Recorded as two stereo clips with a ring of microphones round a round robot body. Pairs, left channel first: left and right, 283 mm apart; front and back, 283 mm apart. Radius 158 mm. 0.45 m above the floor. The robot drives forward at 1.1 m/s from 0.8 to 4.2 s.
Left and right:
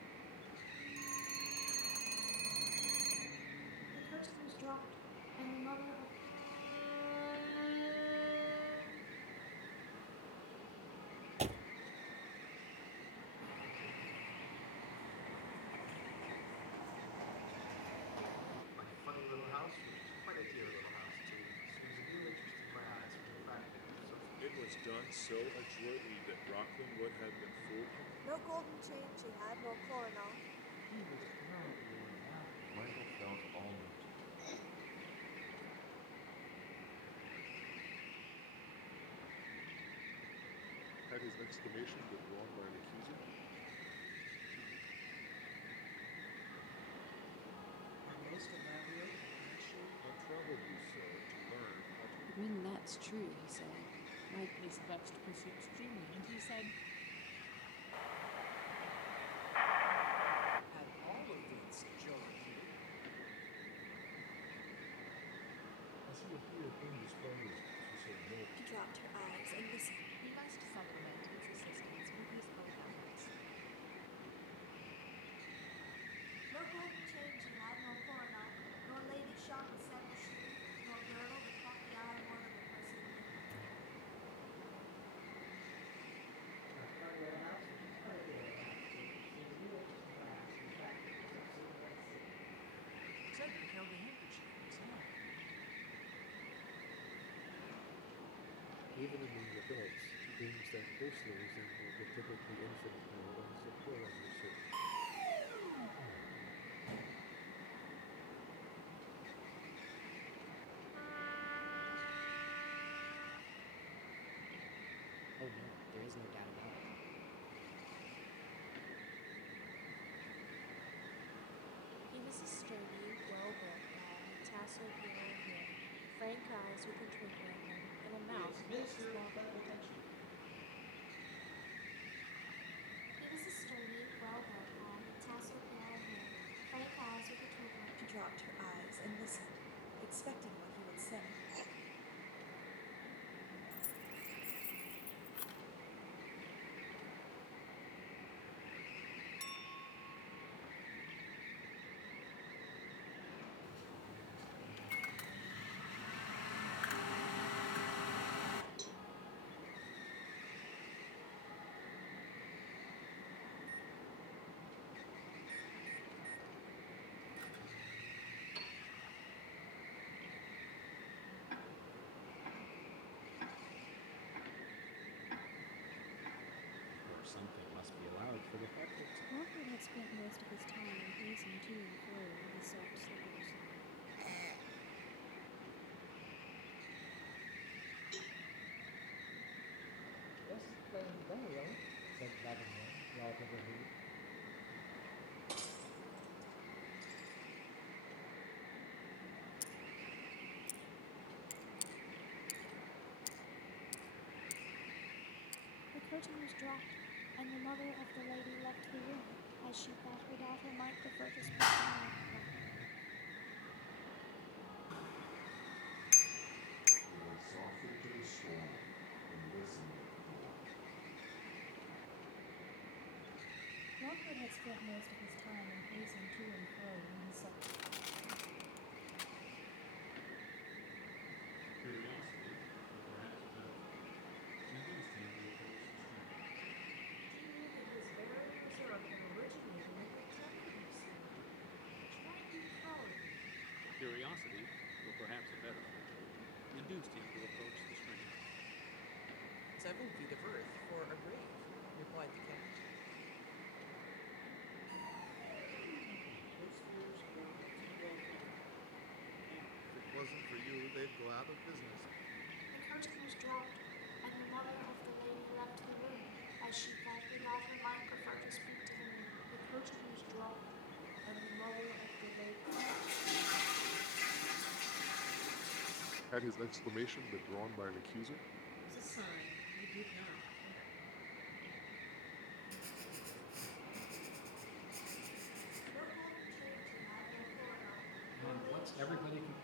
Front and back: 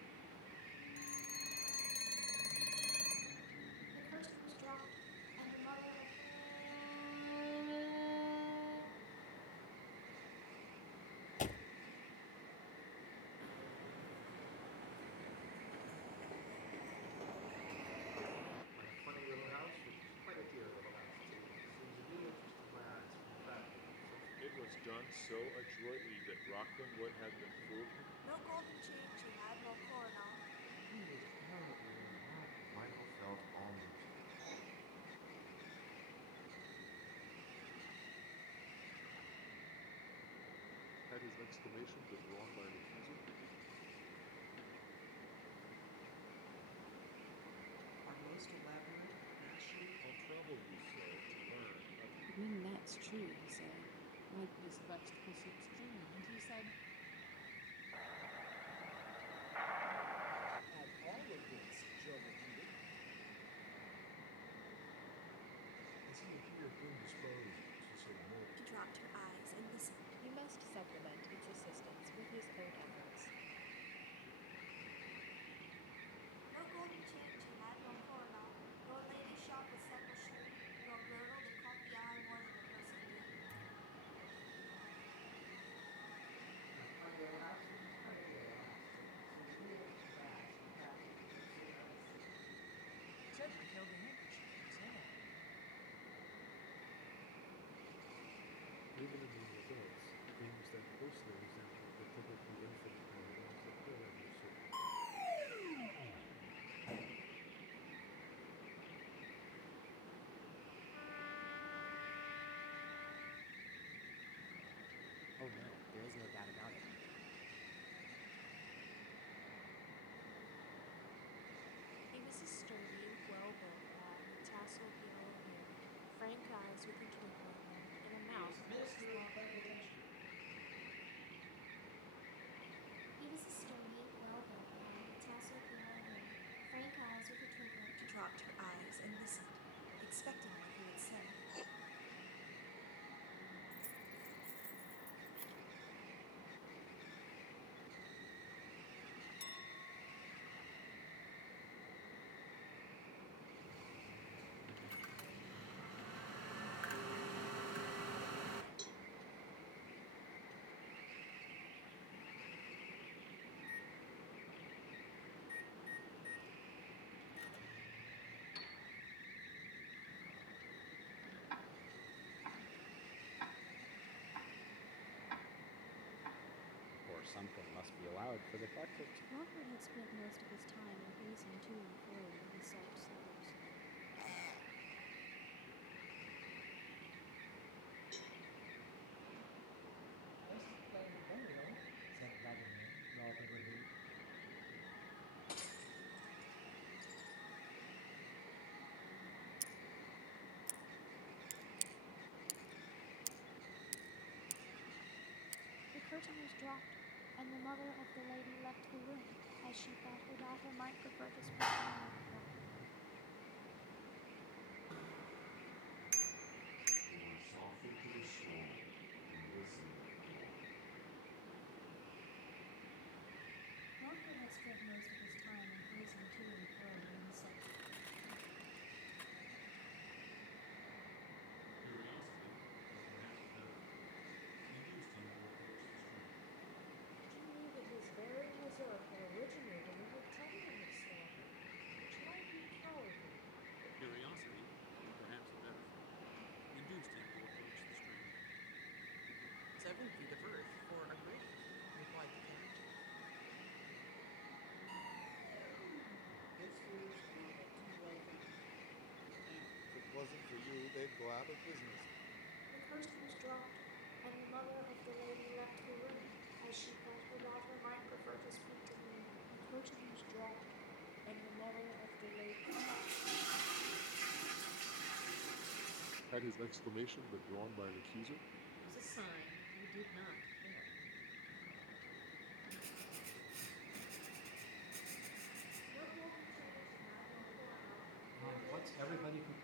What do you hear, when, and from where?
1.0 s a phone ringing: 50° right, 3 m; by 3.4 s 105° right, 2.5 m
3.9 s a woman speaking: 175° right, 6.5 m
6.2 s a violin: 130° left, 8.5 m
11.4 s a door slam: 40° right, 0.5 m
13.4 s footsteps: 130° right, 3.5 m; by 18.6 s 95° right, 1.3 m
18.8 s a man speaking: 125° left, 5.5 m
24.4 s a man speaking: 85° left, 1.4 m
28.2 s a woman speaking: 10° right, 1.8 m
30.8 s a man speaking: 140° left, 4.5 m
32.7 s a man speaking: 160° right, 4 m
34.4 s writing: 155° left, 3.5 m
41.1 s a man speaking: 65° left, 1.1 m
48.1 s a man speaking: 150° right, 3.5 m
50.0 s a man speaking: 135° left, 1.4 m
52.3 s a woman speaking: straight behind, 1.0 m
54.6 s a woman speaking: 55° left, 1.3 m
57.9 s an explosion: 95° left, 0.8 m
60.7 s a man speaking: 115° left, 2.5 m
66.1 s a man speaking: 155° right, 1.8 m
68.6 s a woman speaking: 150° left, 1.5 m
70.2 s a woman speaking: 115° right, 1.7 m
76.5 s a woman speaking: straight behind, 4.5 m
83.5 s a pop: 170° left, 5 m
86.7 s a man speaking: 160° right, 8 m
93.3 s a woman speaking: 55° right, 3 m
99.0 s a man speaking: 40° left, 1.5 m
104.7 s crushing: 80° right, 1.1 m
110.9 s a trumpet: 45° right, 1.4 m
115.4 s a man speaking: 75° right, 1.1 m
122.1 s a woman speaking: 40° right, 2 m
128.3 s a man speaking: 175° right, 9.5 m
133.2 s a woman speaking: 120° right, 4.5 m
138.0 s a woman speaking: 160° right, 3 m
141.5 s writing: 95° right, 0.9 m
143.7 s keys jangling: 115° left, 1.1 m
149.4 s a clink: 60° right, 6 m
153.6 s a microwave: 135° left, 3.5 m
158.8 s a cowbell: 140° right, 0.7 m
163.6 s a microwave: 70° right, 1.7 m
168.6 s a piano: 55° right, 7.5 m
171.5 s ticking: 155° right, 2 m
176.9 s a man speaking: 95° right, 0.9 m
179.3 s a woman speaking: 95° left, 0.7 m
184.2 s a squeak: 30° right, 1.1 m
188.1 s a cowbell: 115° right, 6 m
190.5 s a man speaking: 165° left, 2.5 m
195.5 s breaking glass: 60° right, 8 m
199.6 s scissors: 165° left, 1.5 m
205.9 s a woman speaking: 80° left, 1.1 m
211.4 s a clap: 85° left, 0.8 m
214.9 s a bicycle bell: 125° left, 3.5 m
217.1 s a man speaking: 170° left, 9 m
224.0 s a woman speaking: 20° right, 2.5 m
227.6 s crushing: 85° left, 0.8 m
231.8 s a man speaking: 175° right, 9.5 m
237.3 s a woman speaking: 65° right, 3 m
244.0 s a man speaking: 5° right, 1.1 m
249.8 s a woman speaking: 145° left, 1.8 m
254.9 s crushing: 150° right, 6 m
256.6 s a man speaking: 120° right, 9.5 m
259.9 s a man speaking: 60° right, 1.2 m
262.7 s a woman speaking: 120° left, 5.5 m
269.5 s a woman speaking: 70° right, 7.5 m
272.6 s a toilet flushing: 145° left, 2.5 m
276.3 s a man speaking: straight behind, 0.9 m
278.8 s a woman speaking: 140° right, 2.5 m
282.7 s writing: 155° right, 4.5 m
285.9 s a woman speaking: 120° left, 5 m
288.4 s a man speaking: 150° left, 5.5 m